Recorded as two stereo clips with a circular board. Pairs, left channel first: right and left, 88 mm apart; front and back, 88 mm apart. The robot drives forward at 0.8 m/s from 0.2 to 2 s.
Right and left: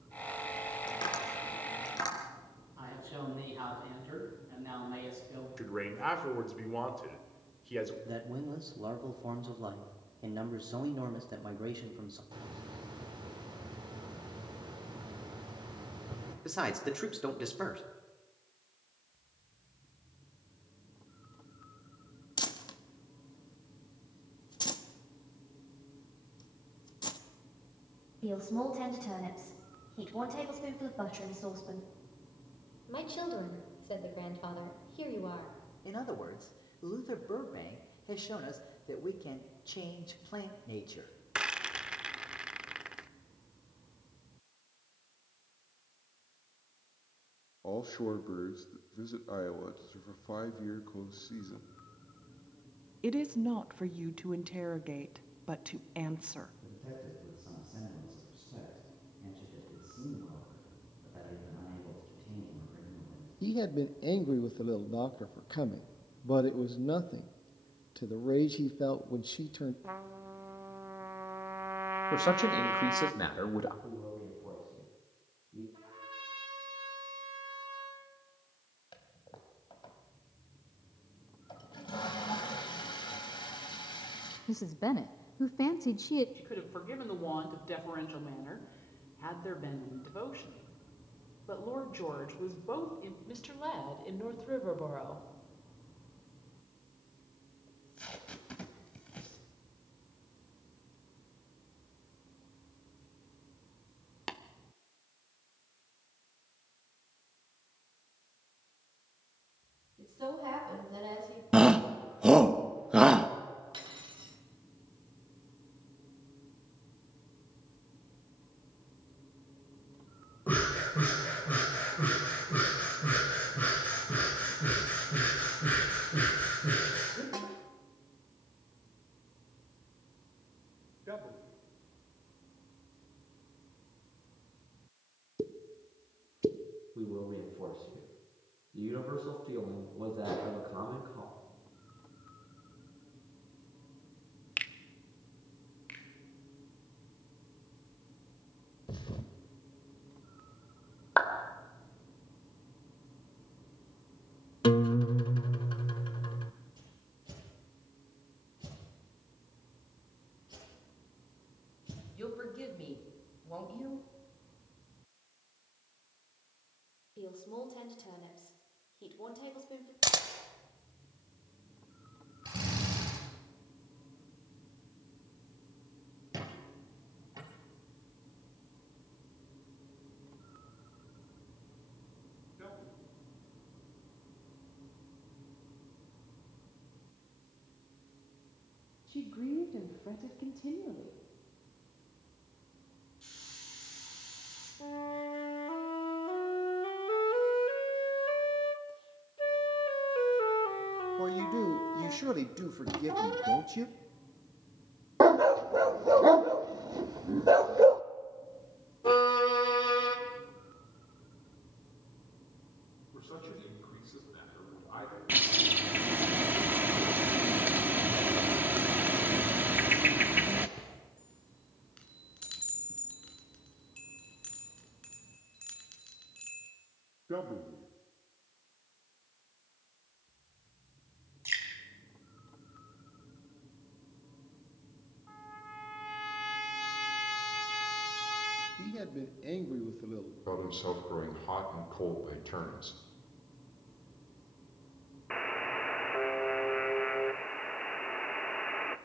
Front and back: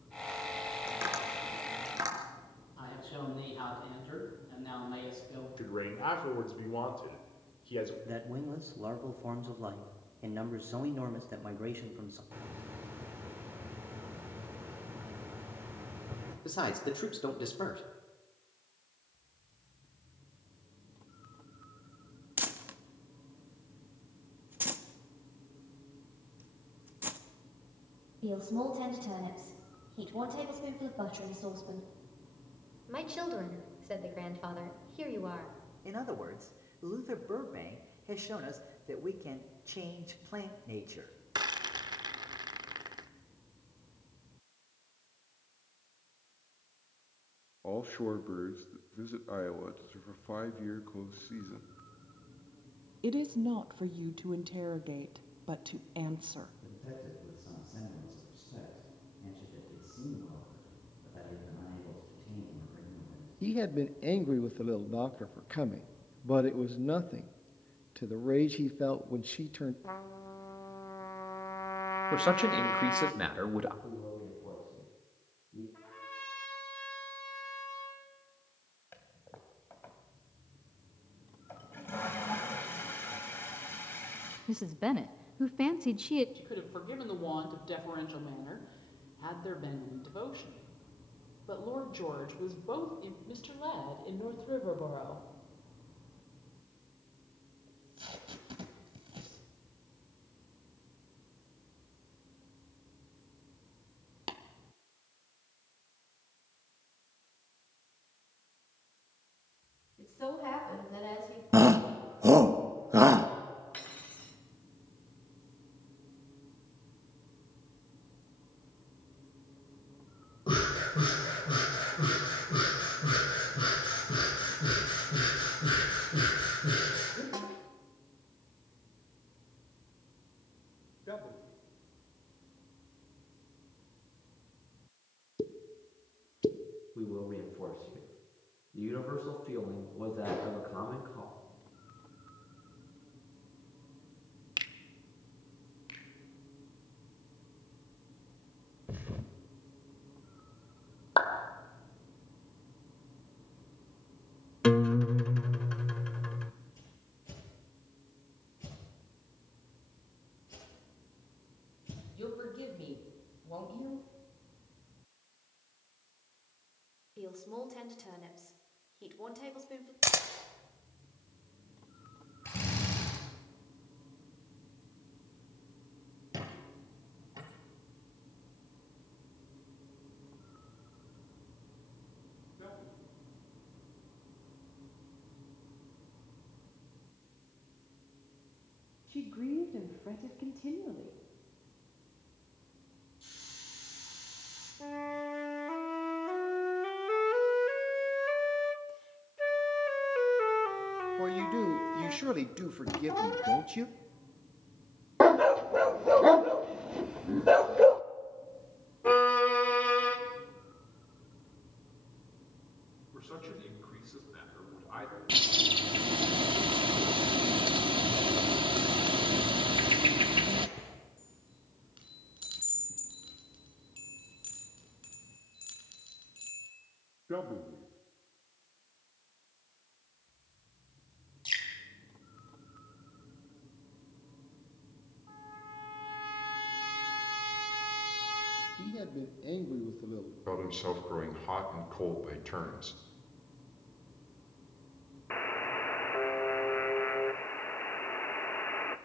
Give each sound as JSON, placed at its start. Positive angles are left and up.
{"t": 0.9, "sound": "tapping", "azimuth_deg": -115, "distance_m": 3.0}
{"t": 2.8, "sound": "a man speaking", "azimuth_deg": 35, "distance_m": 8.5}
{"t": 5.6, "sound": "a man speaking", "azimuth_deg": 0, "distance_m": 3.0}
{"t": 8.0, "sound": "a man speaking", "azimuth_deg": 120, "distance_m": 2.0}
{"t": 12.3, "sound": "a hiss", "azimuth_deg": 115, "distance_m": 3.5}
{"t": 16.4, "sound": "a man speaking", "azimuth_deg": 10, "distance_m": 2.5}
{"t": 22.4, "sound": "crumpling", "azimuth_deg": -115, "distance_m": 0.9}
{"t": 28.2, "sound": "a woman speaking", "azimuth_deg": 180, "distance_m": 4.0}
{"t": 32.9, "sound": "a woman speaking", "azimuth_deg": -100, "distance_m": 3.0}
{"t": 35.9, "sound": "a man speaking", "azimuth_deg": -125, "distance_m": 1.9}
{"t": 41.4, "sound": "a rattle", "azimuth_deg": 165, "distance_m": 0.6}
{"t": 47.6, "sound": "a man speaking", "azimuth_deg": -65, "distance_m": 1.2}
{"t": 53.0, "sound": "a woman speaking", "azimuth_deg": 165, "distance_m": 0.8}
{"t": 56.6, "sound": "a man speaking", "azimuth_deg": 10, "distance_m": 7.5}
{"t": 63.4, "sound": "a man speaking", "azimuth_deg": -75, "distance_m": 0.7}
{"t": 69.8, "sound": "a trumpet", "azimuth_deg": 40, "distance_m": 0.7}
{"t": 72.1, "sound": "a man speaking", "azimuth_deg": -105, "distance_m": 1.5}
{"t": 73.8, "sound": "a man speaking", "azimuth_deg": 5, "distance_m": 6.0}
{"t": 75.7, "sound": "a trumpet", "azimuth_deg": 70, "distance_m": 6.0}
{"t": 78.9, "sound": "a toilet flushing", "azimuth_deg": -65, "distance_m": 2.0}
{"t": 84.5, "sound": "a woman speaking", "azimuth_deg": -105, "distance_m": 0.5}
{"t": 86.3, "sound": "a woman speaking", "azimuth_deg": -30, "distance_m": 2.5}
{"t": 93.3, "sound": "a woman speaking", "azimuth_deg": -5, "distance_m": 3.0}
{"t": 97.7, "sound": "tape being pulled", "azimuth_deg": -165, "distance_m": 2.5}
{"t": 104.3, "sound": "tapping", "azimuth_deg": -175, "distance_m": 1.0}
{"t": 110.0, "sound": "a woman speaking", "azimuth_deg": 55, "distance_m": 8.5}
{"t": 111.5, "sound": "a shout", "azimuth_deg": 165, "distance_m": 0.9}
{"t": 113.7, "sound": "cutlery clinking", "azimuth_deg": 70, "distance_m": 3.0}
{"t": 120.5, "sound": "breathing", "azimuth_deg": -20, "distance_m": 5.0}
{"t": 127.3, "sound": "a snare drum", "azimuth_deg": 135, "distance_m": 4.5}
{"t": 131.1, "sound": "a man speaking", "azimuth_deg": 40, "distance_m": 3.0}
{"t": 135.4, "sound": "a pop", "azimuth_deg": 40, "distance_m": 0.9}
{"t": 136.9, "sound": "a man speaking", "azimuth_deg": 60, "distance_m": 7.0}
{"t": 140.2, "sound": "dishes clattering", "azimuth_deg": -70, "distance_m": 7.5}
{"t": 144.6, "sound": "a finger snap", "azimuth_deg": -160, "distance_m": 0.7}
{"t": 145.9, "sound": "a finger snap", "azimuth_deg": -20, "distance_m": 3.0}
{"t": 148.9, "sound": "a thud", "azimuth_deg": -110, "distance_m": 1.3}
{"t": 151.2, "sound": "a clap", "azimuth_deg": -15, "distance_m": 1.9}
{"t": 154.6, "sound": "a guitar", "azimuth_deg": -80, "distance_m": 1.0}
{"t": 156.8, "sound": "a whoosh", "azimuth_deg": 50, "distance_m": 9.0}
{"t": 162.2, "sound": "a woman speaking", "azimuth_deg": -10, "distance_m": 4.0}
{"t": 167.2, "sound": "a woman speaking", "azimuth_deg": -85, "distance_m": 3.0}
{"t": 170.0, "sound": "a camera shutter", "azimuth_deg": 125, "distance_m": 1.2}
{"t": 172.4, "sound": "a drill", "azimuth_deg": 60, "distance_m": 9.5}
{"t": 176.3, "sound": "a squeak", "azimuth_deg": 135, "distance_m": 4.0}
{"t": 182.6, "sound": "a man speaking", "azimuth_deg": 5, "distance_m": 10.0}
{"t": 189.1, "sound": "a woman speaking", "azimuth_deg": -60, "distance_m": 2.0}
{"t": 193.2, "sound": "a hiss", "azimuth_deg": -10, "distance_m": 9.0}
{"t": 194.8, "sound": "a flute", "azimuth_deg": -90, "distance_m": 1.1}
{"t": 201.2, "sound": "a man speaking", "azimuth_deg": 105, "distance_m": 1.2}
{"t": 202.9, "sound": "a squeak", "azimuth_deg": 50, "distance_m": 0.6}
{"t": 205.2, "sound": "a dog barking", "azimuth_deg": 100, "distance_m": 0.6}
{"t": 209.0, "sound": "a violin", "azimuth_deg": -70, "distance_m": 2.0}
{"t": 213.1, "sound": "a man speaking", "azimuth_deg": -80, "distance_m": 10.0}
{"t": 215.3, "sound": "a bird", "azimuth_deg": 160, "distance_m": 0.8}
{"t": 220.8, "sound": "a chime", "azimuth_deg": -170, "distance_m": 2.0}
{"t": 227.3, "sound": "a man speaking", "azimuth_deg": 120, "distance_m": 1.7}
{"t": 231.4, "sound": "dripping", "azimuth_deg": 30, "distance_m": 4.0}
{"t": 235.3, "sound": "a trumpet", "azimuth_deg": 175, "distance_m": 4.0}
{"t": 238.8, "sound": "a man speaking", "azimuth_deg": 0, "distance_m": 1.6}
{"t": 240.5, "sound": "a man speaking", "azimuth_deg": -80, "distance_m": 3.0}
{"t": 245.3, "sound": "a buzzer", "azimuth_deg": -20, "distance_m": 0.9}